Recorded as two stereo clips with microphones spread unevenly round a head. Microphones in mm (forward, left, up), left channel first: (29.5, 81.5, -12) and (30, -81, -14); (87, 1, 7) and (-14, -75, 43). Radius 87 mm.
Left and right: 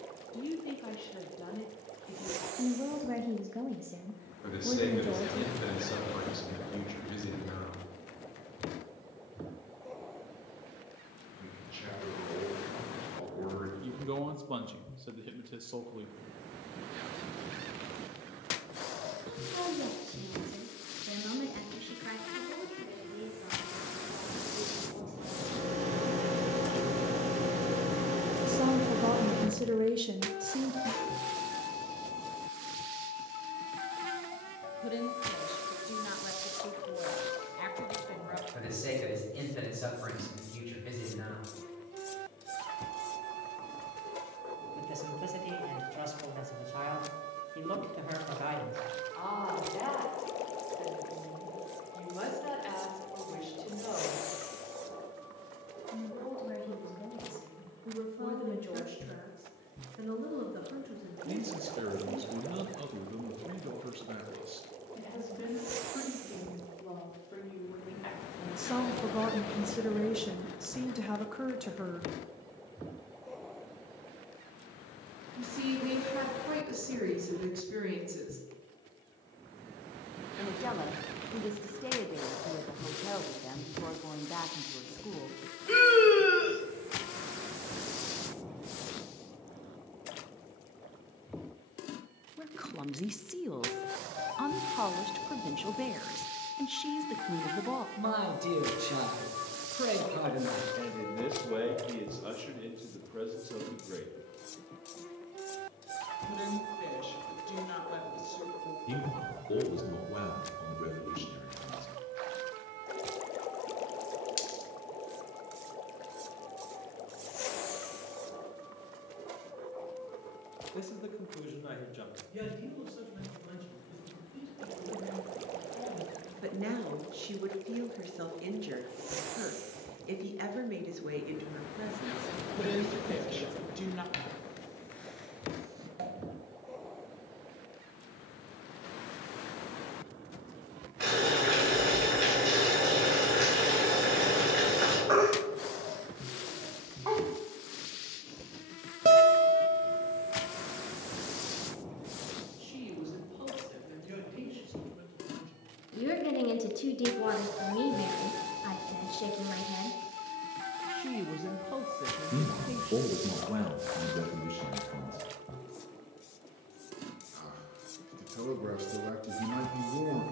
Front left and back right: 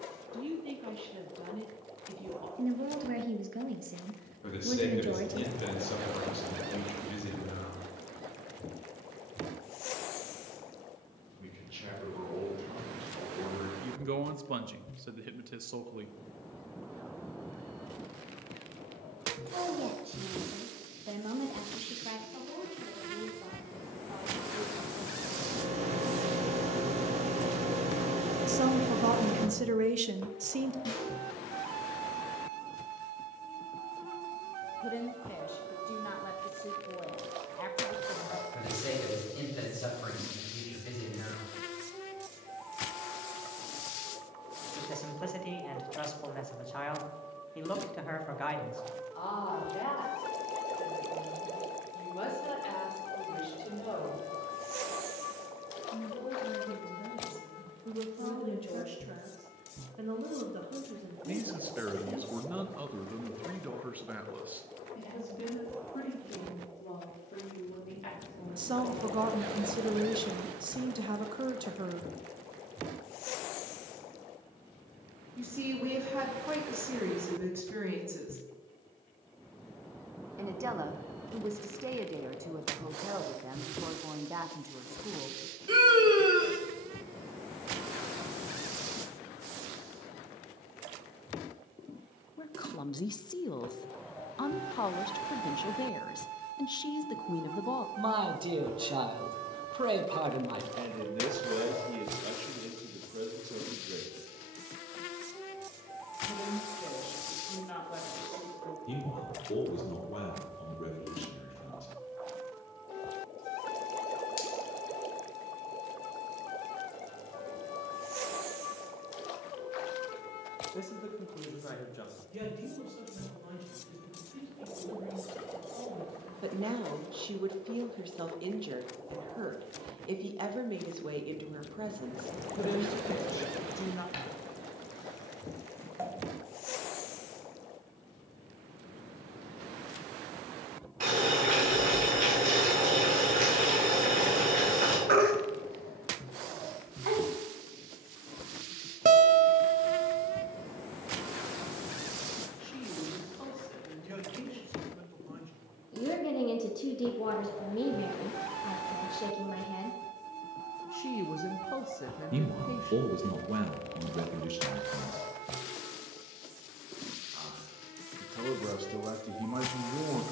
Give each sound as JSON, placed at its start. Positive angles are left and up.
{"t": 0.3, "sound": "a woman speaking", "azimuth_deg": 160, "distance_m": 0.9}
{"t": 2.6, "sound": "a woman speaking", "azimuth_deg": -165, "distance_m": 0.8}
{"t": 4.4, "sound": "a man speaking", "azimuth_deg": 30, "distance_m": 1.6}
{"t": 11.4, "sound": "a man speaking", "azimuth_deg": -100, "distance_m": 3.5}
{"t": 13.8, "sound": "a man speaking", "azimuth_deg": -150, "distance_m": 0.5}
{"t": 19.3, "sound": "a woman speaking", "azimuth_deg": -100, "distance_m": 1.0}
{"t": 22.3, "sound": "a woman speaking", "azimuth_deg": -90, "distance_m": 3.0}
{"t": 25.2, "sound": "a rattle", "azimuth_deg": -135, "distance_m": 0.8}
{"t": 28.5, "sound": "a woman speaking", "azimuth_deg": -140, "distance_m": 0.5}
{"t": 30.9, "sound": "a snare drum", "azimuth_deg": -20, "distance_m": 3.0}
{"t": 34.8, "sound": "a woman speaking", "azimuth_deg": 100, "distance_m": 0.8}
{"t": 38.5, "sound": "a man speaking", "azimuth_deg": 10, "distance_m": 3.5}
{"t": 44.8, "sound": "a man speaking", "azimuth_deg": -45, "distance_m": 1.5}
{"t": 49.1, "sound": "a woman speaking", "azimuth_deg": 0, "distance_m": 3.5}
{"t": 55.9, "sound": "a woman speaking", "azimuth_deg": 15, "distance_m": 1.9}
{"t": 57.9, "sound": "a woman speaking", "azimuth_deg": -115, "distance_m": 1.0}
{"t": 61.3, "sound": "a man speaking", "azimuth_deg": -55, "distance_m": 0.7}
{"t": 65.0, "sound": "a woman speaking", "azimuth_deg": 25, "distance_m": 1.7}
{"t": 68.6, "sound": "a woman speaking", "azimuth_deg": -170, "distance_m": 0.6}
{"t": 75.4, "sound": "a woman speaking", "azimuth_deg": -65, "distance_m": 1.8}
{"t": 80.4, "sound": "a woman speaking", "azimuth_deg": 145, "distance_m": 0.5}
{"t": 85.7, "sound": "a scream", "azimuth_deg": 165, "distance_m": 0.9}
{"t": 92.4, "sound": "a woman speaking", "azimuth_deg": -5, "distance_m": 0.5}
{"t": 98.0, "sound": "a man speaking", "azimuth_deg": -90, "distance_m": 1.0}
{"t": 100.8, "sound": "a man speaking", "azimuth_deg": -170, "distance_m": 1.0}
{"t": 106.3, "sound": "a woman speaking", "azimuth_deg": 110, "distance_m": 1.4}
{"t": 108.9, "sound": "a man speaking", "azimuth_deg": 75, "distance_m": 1.7}
{"t": 114.4, "sound": "a dropped coin", "azimuth_deg": 75, "distance_m": 0.9}
{"t": 120.7, "sound": "a man speaking", "azimuth_deg": 65, "distance_m": 1.2}
{"t": 122.3, "sound": "a man speaking", "azimuth_deg": -110, "distance_m": 4.0}
{"t": 126.4, "sound": "a woman speaking", "azimuth_deg": -90, "distance_m": 0.9}
{"t": 132.6, "sound": "a woman speaking", "azimuth_deg": 5, "distance_m": 1.2}
{"t": 134.1, "sound": "footsteps", "azimuth_deg": 100, "distance_m": 1.0}
{"t": 136.0, "sound": "a pop", "azimuth_deg": -70, "distance_m": 0.6}
{"t": 141.0, "sound": "boiling", "azimuth_deg": -125, "distance_m": 3.5}
{"t": 145.1, "sound": "a baby crying", "azimuth_deg": -160, "distance_m": 0.8}
{"t": 149.1, "sound": "a guitar", "azimuth_deg": -125, "distance_m": 0.6}
{"t": 152.6, "sound": "a woman speaking", "azimuth_deg": -45, "distance_m": 2.5}
{"t": 154.0, "sound": "a man speaking", "azimuth_deg": -65, "distance_m": 1.6}
{"t": 155.9, "sound": "a woman speaking", "azimuth_deg": 90, "distance_m": 1.0}
{"t": 160.9, "sound": "a woman speaking", "azimuth_deg": -10, "distance_m": 0.5}
{"t": 162.3, "sound": "a man speaking", "azimuth_deg": -165, "distance_m": 0.5}
{"t": 167.3, "sound": "a man speaking", "azimuth_deg": -90, "distance_m": 0.9}